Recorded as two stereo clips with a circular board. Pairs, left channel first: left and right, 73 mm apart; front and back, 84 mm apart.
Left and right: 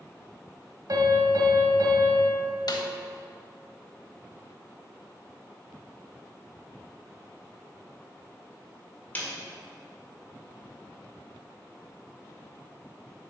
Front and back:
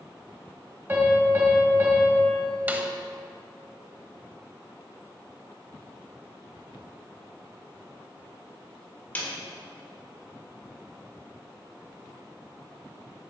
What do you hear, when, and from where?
0.9 s a piano: 115° right, 2 m
2.7 s a snare drum: 110° left, 0.6 m
9.2 s a snare drum: 50° left, 1.4 m